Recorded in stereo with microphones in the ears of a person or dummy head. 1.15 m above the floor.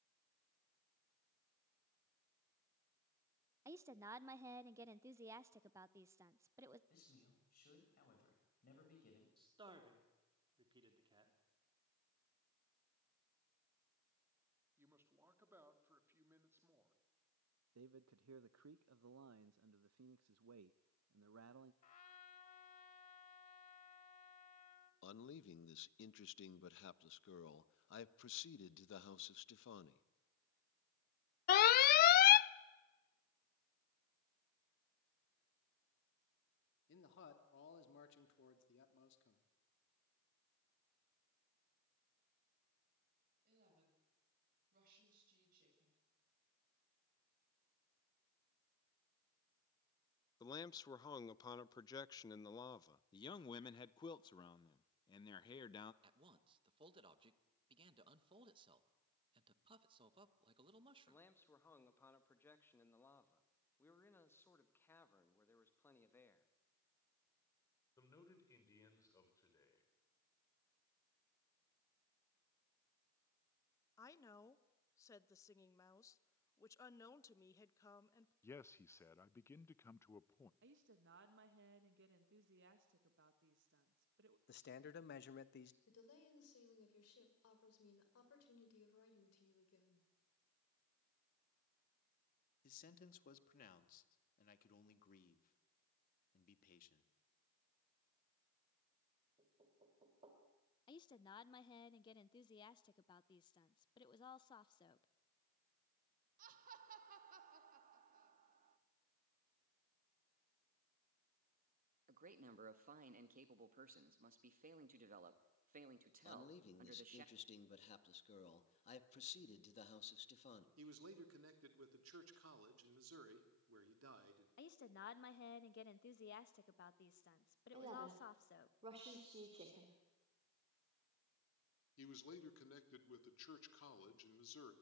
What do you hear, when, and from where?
3.6 s a woman speaking: 20° right (ahead or behind), 0.5 m
6.9 s a man speaking: 55° left (ahead or behind), 7.5 m
9.4 s a man speaking: 20° right (ahead or behind), 3.5 m
14.8 s a man speaking: 10° right (ahead or behind), 2.5 m
17.8 s a man speaking: 80° right, 0.6 m
21.8 s a trumpet: 40° left (ahead or behind), 2 m
25.0 s a man speaking: 70° left (ahead or behind), 0.9 m
31.5 s an alarm: 50° left (ahead or behind), 0.6 m
36.9 s a man speaking: 65° left (ahead or behind), 2.5 m
43.5 s a woman speaking: 55° right (ahead or behind), 7.5 m
50.4 s a man speaking: 15° left (ahead or behind), 0.6 m
53.1 s a man speaking: 15° left (ahead or behind), 0.5 m
56.0 s a man speaking: 30° right (ahead or behind), 1.3 m
61.1 s a man speaking: 20° left (ahead or behind), 1.9 m
68.0 s a man speaking: 25° left (ahead or behind), 4.5 m
74.0 s a woman speaking: 10° left (ahead or behind), 1.0 m
78.4 s a man speaking: 20° left (ahead or behind), 0.6 m
80.6 s a woman speaking: 55° right (ahead or behind), 1.6 m
84.5 s a man speaking: 60° left (ahead or behind), 1.1 m
85.9 s a woman speaking: 85° left, 5.5 m
92.6 s a man speaking: 45° left (ahead or behind), 1.8 m
99.4 s knocking: 35° right (ahead or behind), 3.5 m
100.9 s a woman speaking: 20° left (ahead or behind), 0.6 m
106.4 s laughter: 50° right (ahead or behind), 1.7 m
112.1 s a man speaking: 40° right (ahead or behind), 1.7 m
116.2 s a man speaking: 35° left (ahead or behind), 1.8 m
120.8 s a man speaking: 70° right (ahead or behind), 3 m
124.6 s a woman speaking: 60° left (ahead or behind), 1.4 m
127.7 s a woman speaking: 25° right (ahead or behind), 2.5 m
132.0 s a man speaking: 70° left (ahead or behind), 3 m